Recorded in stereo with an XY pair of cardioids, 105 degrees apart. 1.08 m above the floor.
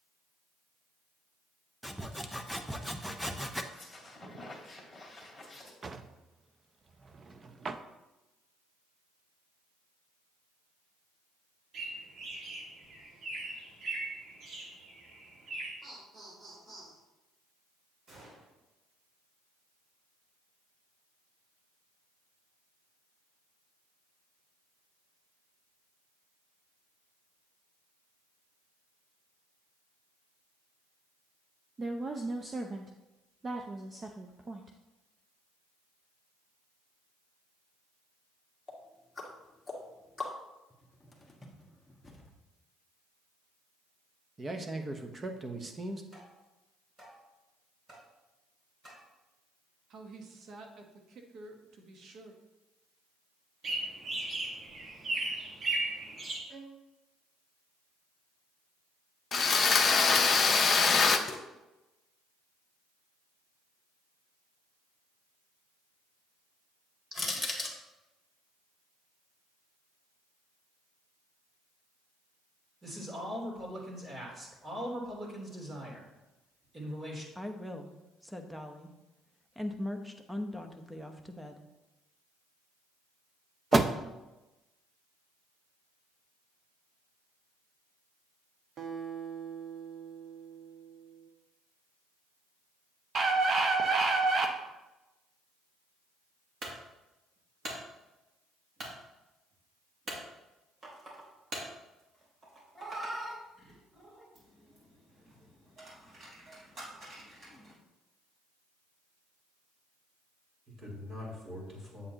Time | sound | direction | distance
1.8 | sawing | straight ahead | 0.7 m
3.7 | a squeak | 10° left | 2.5 m
5.8 | a drawer | 35° right | 0.5 m
11.7 | a bird | 65° right | 2 m
15.8 | laughter | 55° right | 4 m
18.1 | a gunshot | 45° right | 4.5 m
31.8 | a woman speaking | 30° right | 0.6 m
38.7 | ticking | 20° left | 2.0 m
40.7 | a cupboard door | 15° left | 1.4 m
44.4 | a man speaking | 25° right | 1.0 m
46.1 | tapping | 25° right | 4 m
49.9 | a woman speaking | 60° right | 1.3 m
53.6 | a bird | 40° right | 1.6 m
56.5 | a violin | 40° right | 1.2 m
59.3 | sawing | 40° left | 0.7 m
61.3 | a snare drum | 50° left | 2.5 m
67.1 | crushing | 15° left | 1.8 m
72.8 | a man speaking | 30° right | 3 m
77.3 | a woman speaking | 5° right | 0.9 m
83.7 | a door slam | 25° right | 0.6 m
88.8 | a guitar | 60° right | 1.0 m
93.2 | a scream | 45° right | 0.9 m
96.6 | a clunk | 45° right | 2.5 m
100.8 | a running tap | 30° right | 3 m
102.8 | a cat meowing | 20° right | 3 m
104.3 | a dropped coin | 40° right | 4.5 m
110.7 | a man speaking | 35° right | 3.5 m